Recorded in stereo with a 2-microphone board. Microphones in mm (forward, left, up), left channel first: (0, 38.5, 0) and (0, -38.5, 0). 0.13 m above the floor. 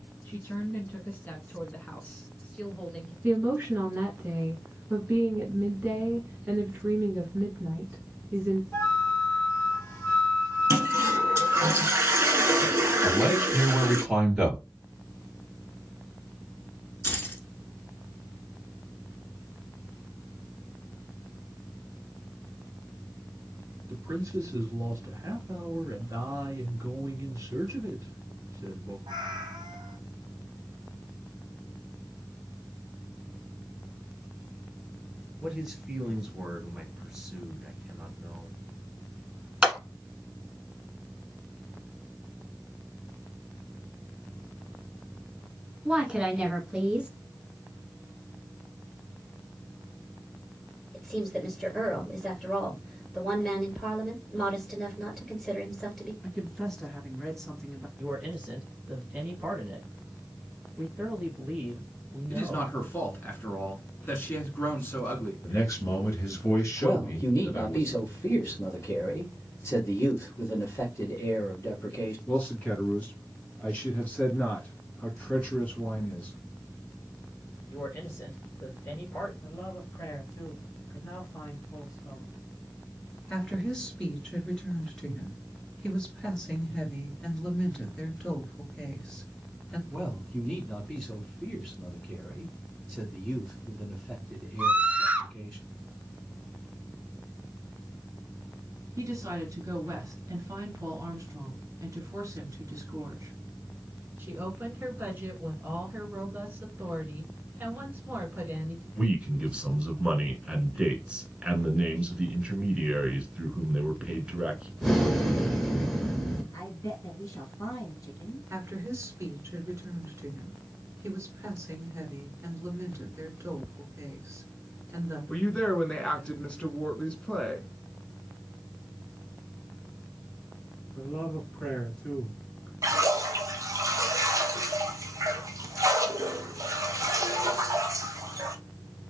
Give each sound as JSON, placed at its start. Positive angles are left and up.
{"t": 0.2, "sound": "a woman speaking", "side_deg": 30, "distance_m": 1.5}
{"t": 3.2, "sound": "a woman speaking", "side_deg": -25, "distance_m": 1.3}
{"t": 8.7, "sound": "a flute", "side_deg": 25, "distance_m": 1.8}
{"t": 10.7, "sound": "a toilet flushing", "side_deg": -35, "distance_m": 0.8}
{"t": 13.0, "sound": "a man speaking", "side_deg": -10, "distance_m": 2.5}
{"t": 17.0, "sound": "keys jangling", "side_deg": 30, "distance_m": 1.0}
{"t": 23.9, "sound": "a man speaking", "side_deg": -40, "distance_m": 2.0}
{"t": 29.1, "sound": "a cat meowing", "side_deg": -80, "distance_m": 1.5}
{"t": 35.4, "sound": "a man speaking", "side_deg": -5, "distance_m": 1.8}
{"t": 39.6, "sound": "a clap", "side_deg": -10, "distance_m": 1.3}
{"t": 45.9, "sound": "a woman speaking", "side_deg": -15, "distance_m": 1.1}
{"t": 50.9, "sound": "a woman speaking", "side_deg": 0, "distance_m": 2.5}
{"t": 56.2, "sound": "a woman speaking", "side_deg": 5, "distance_m": 2.0}
{"t": 58.0, "sound": "a man speaking", "side_deg": -20, "distance_m": 2.0}
{"t": 62.3, "sound": "a man speaking", "side_deg": 30, "distance_m": 1.5}
{"t": 65.4, "sound": "a man speaking", "side_deg": 45, "distance_m": 1.6}
{"t": 66.8, "sound": "a man speaking", "side_deg": 40, "distance_m": 2.0}
{"t": 72.3, "sound": "a man speaking", "side_deg": 20, "distance_m": 1.7}
{"t": 77.7, "sound": "a man speaking", "side_deg": 35, "distance_m": 2.5}
{"t": 79.4, "sound": "a man speaking", "side_deg": 40, "distance_m": 1.6}
{"t": 83.3, "sound": "a woman speaking", "side_deg": 10, "distance_m": 2.5}
{"t": 89.9, "sound": "a man speaking", "side_deg": 10, "distance_m": 1.3}
{"t": 94.6, "sound": "a scream", "side_deg": -20, "distance_m": 1.1}
{"t": 99.0, "sound": "a woman speaking", "side_deg": -45, "distance_m": 2.5}
{"t": 104.2, "sound": "a woman speaking", "side_deg": -25, "distance_m": 1.7}
{"t": 109.0, "sound": "a man speaking", "side_deg": -15, "distance_m": 1.2}
{"t": 114.8, "sound": "breathing", "side_deg": 5, "distance_m": 1.1}
{"t": 116.5, "sound": "a woman speaking", "side_deg": 45, "distance_m": 2.5}
{"t": 118.5, "sound": "a woman speaking", "side_deg": -40, "distance_m": 1.8}
{"t": 125.3, "sound": "a woman speaking", "side_deg": 15, "distance_m": 1.0}
{"t": 130.9, "sound": "a man speaking", "side_deg": 15, "distance_m": 2.0}
{"t": 132.8, "sound": "a splash", "side_deg": -45, "distance_m": 0.7}